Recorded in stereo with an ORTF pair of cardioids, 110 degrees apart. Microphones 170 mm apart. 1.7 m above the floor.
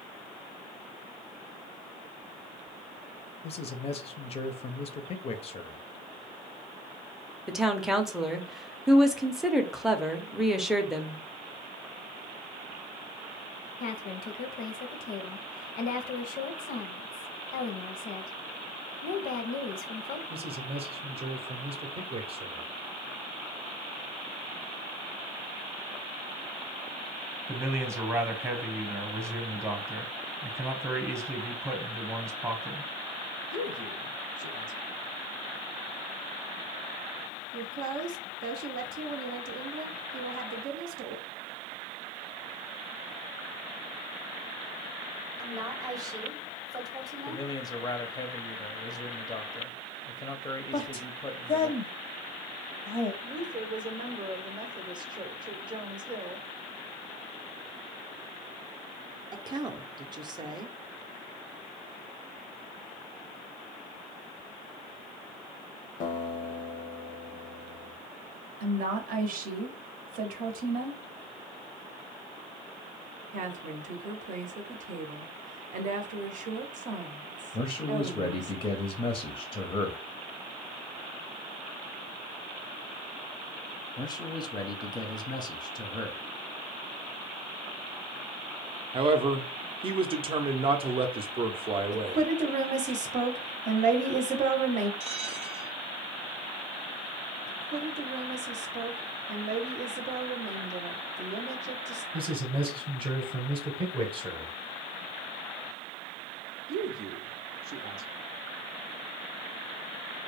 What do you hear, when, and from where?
3.4 s a man speaking: 35° left, 0.5 m
7.5 s a woman speaking: 5° right, 0.5 m
13.8 s a woman speaking: 60° left, 0.6 m
20.3 s a man speaking: 35° right, 0.7 m
27.5 s a man speaking: 15° right, 0.9 m
33.5 s a man speaking: 50° left, 0.5 m
37.5 s a woman speaking: 60° right, 0.5 m
45.4 s a woman speaking: 20° right, 0.8 m
47.3 s a man speaking: 20° left, 0.5 m
50.7 s a woman speaking: 25° left, 0.6 m
53.2 s a woman speaking: 30° right, 0.7 m
59.3 s a woman speaking: 25° right, 0.6 m
66.0 s a guitar: 55° left, 0.5 m
68.6 s a woman speaking: 60° right, 0.7 m
73.3 s a woman speaking: 50° right, 0.7 m
77.5 s a man speaking: 25° left, 0.5 m
84.0 s a man speaking: 25° left, 0.6 m
88.9 s a man speaking: 35° right, 0.5 m
91.9 s a woman speaking: 50° right, 0.7 m
95.0 s a bell: 35° right, 0.6 m
97.5 s a woman speaking: 45° right, 0.7 m
102.1 s a man speaking: 30° right, 0.8 m
106.7 s a man speaking: 65° right, 0.5 m